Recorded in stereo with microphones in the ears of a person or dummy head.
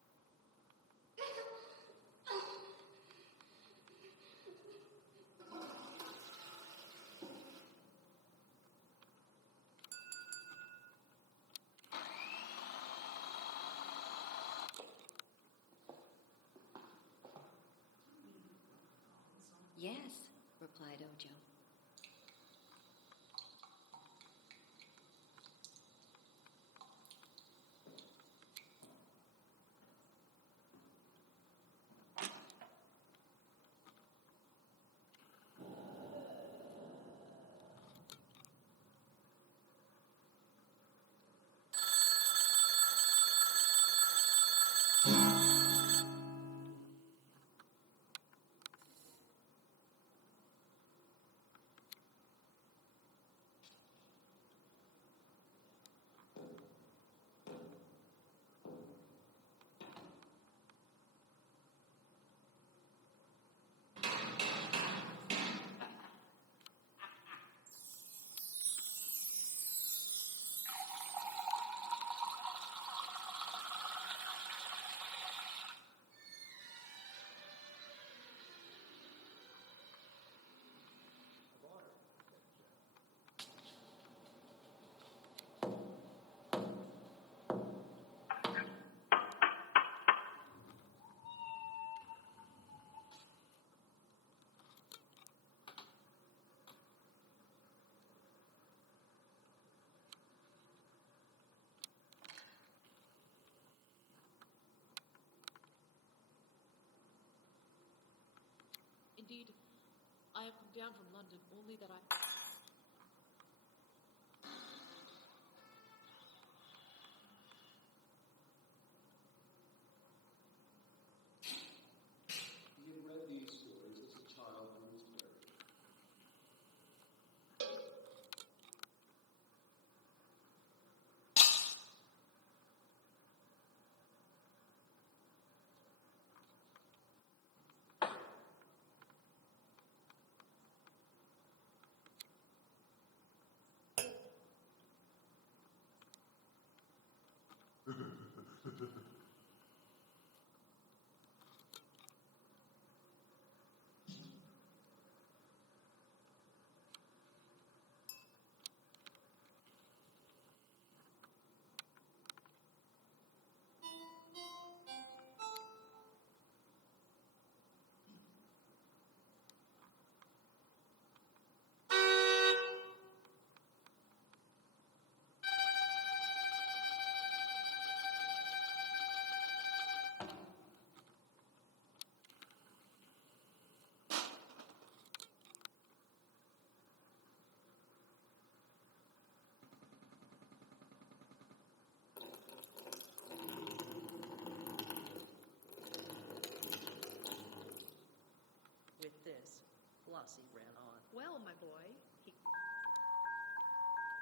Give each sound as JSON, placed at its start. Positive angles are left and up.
{"t": 1.2, "sound": "a gasp", "side_deg": -60, "distance_m": 3.5}
{"t": 5.4, "sound": "a toilet flushing", "side_deg": -25, "distance_m": 7.0}
{"t": 9.9, "sound": "a clink", "side_deg": -55, "distance_m": 1.2}
{"t": 11.9, "sound": "a blender", "side_deg": 50, "distance_m": 0.7}
{"t": 14.8, "sound": "footsteps", "side_deg": -20, "distance_m": 2.0}
{"t": 18.0, "sound": "a man speaking", "side_deg": -75, "distance_m": 7.5}
{"t": 19.8, "sound": "a woman speaking", "side_deg": 45, "distance_m": 0.9}
{"t": 22.0, "sound": "dripping", "side_deg": -65, "distance_m": 1.9}
{"t": 27.9, "sound": "footsteps", "side_deg": 75, "distance_m": 6.0}
{"t": 32.2, "sound": "crushing", "side_deg": -40, "distance_m": 0.8}
{"t": 35.6, "sound": "an explosion", "side_deg": -45, "distance_m": 3.0}
{"t": 41.7, "sound": "a phone ringing", "side_deg": -35, "distance_m": 0.5}
{"t": 45.0, "sound": "a guitar", "side_deg": -25, "distance_m": 7.0}
{"t": 48.7, "sound": "a zipper", "side_deg": -85, "distance_m": 9.0}
{"t": 53.6, "sound": "tapping", "side_deg": 55, "distance_m": 6.0}
{"t": 60.0, "sound": "a thud", "side_deg": 0, "distance_m": 4.0}
{"t": 64.0, "sound": "hammering", "side_deg": -30, "distance_m": 3.5}
{"t": 65.6, "sound": "laughter", "side_deg": 75, "distance_m": 1.3}
{"t": 67.7, "sound": "a chime", "side_deg": -20, "distance_m": 3.0}
{"t": 70.7, "sound": "a running tap", "side_deg": -10, "distance_m": 0.8}
{"t": 76.1, "sound": "a squeak", "side_deg": -70, "distance_m": 5.5}
{"t": 81.5, "sound": "a man speaking", "side_deg": -30, "distance_m": 1.5}
{"t": 83.4, "sound": "tapping", "side_deg": 0, "distance_m": 1.0}
{"t": 88.3, "sound": "hammering", "side_deg": 55, "distance_m": 0.6}
{"t": 90.3, "sound": "a cat meowing", "side_deg": 60, "distance_m": 2.5}
{"t": 93.1, "sound": "tapping", "side_deg": 35, "distance_m": 5.5}
{"t": 95.7, "sound": "a cupboard door", "side_deg": 30, "distance_m": 0.8}
{"t": 102.2, "sound": "cutlery clinking", "side_deg": -50, "distance_m": 2.0}
{"t": 109.2, "sound": "a woman speaking", "side_deg": 25, "distance_m": 0.9}
{"t": 112.1, "sound": "cutlery clinking", "side_deg": 10, "distance_m": 0.7}
{"t": 114.4, "sound": "a cupboard door", "side_deg": 70, "distance_m": 4.0}
{"t": 121.4, "sound": "tape being pulled", "side_deg": 80, "distance_m": 6.5}
{"t": 122.8, "sound": "a man speaking", "side_deg": 40, "distance_m": 4.5}
{"t": 127.6, "sound": "a cowbell", "side_deg": -75, "distance_m": 2.5}
{"t": 131.4, "sound": "breaking glass", "side_deg": 30, "distance_m": 1.1}
{"t": 138.0, "sound": "a door slam", "side_deg": 20, "distance_m": 1.4}
{"t": 144.0, "sound": "a clunk", "side_deg": -40, "distance_m": 0.5}
{"t": 147.9, "sound": "laughter", "side_deg": 90, "distance_m": 1.4}
{"t": 154.1, "sound": "a snare drum", "side_deg": 75, "distance_m": 5.5}
{"t": 158.1, "sound": "a bell", "side_deg": 65, "distance_m": 0.8}
{"t": 163.8, "sound": "a ringtone", "side_deg": -65, "distance_m": 3.5}
{"t": 168.1, "sound": "a snare drum", "side_deg": 50, "distance_m": 4.0}
{"t": 171.9, "sound": "a car horn", "side_deg": -65, "distance_m": 2.5}
{"t": 175.4, "sound": "a violin", "side_deg": 45, "distance_m": 1.6}
{"t": 180.2, "sound": "a thud", "side_deg": 15, "distance_m": 1.7}
{"t": 184.1, "sound": "crushing", "side_deg": -80, "distance_m": 0.8}
{"t": 189.6, "sound": "a gunshot", "side_deg": -55, "distance_m": 0.9}
{"t": 192.2, "sound": "dripping", "side_deg": 15, "distance_m": 1.8}
{"t": 199.0, "sound": "a woman speaking", "side_deg": -50, "distance_m": 0.8}
{"t": 201.1, "sound": "a woman speaking", "side_deg": 45, "distance_m": 0.7}
{"t": 202.4, "sound": "an alarm", "side_deg": 65, "distance_m": 2.0}